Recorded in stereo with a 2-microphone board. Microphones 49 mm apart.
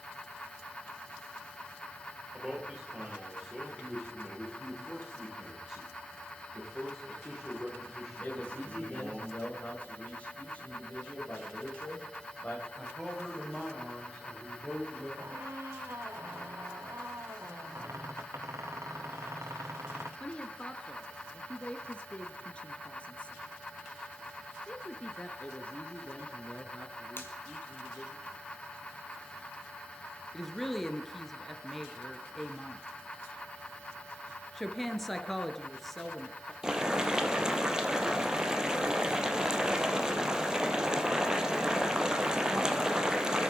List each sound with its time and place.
2.3 s a man speaking: 15° right (ahead or behind), 8.5 m
8.2 s a man speaking: 25° left (ahead or behind), 9 m
12.8 s a man speaking: 10° right (ahead or behind), 9 m
15.2 s a squeak: 75° right (ahead or behind), 2 m
20.2 s a woman speaking: 25° left (ahead or behind), 1.3 m
25.4 s a man speaking: 30° left (ahead or behind), 1.5 m
27.2 s a finger snap: 50° left (ahead or behind), 2.5 m
30.3 s a woman speaking: 5° left (ahead or behind), 1.4 m
36.6 s boiling: 15° right (ahead or behind), 1.9 m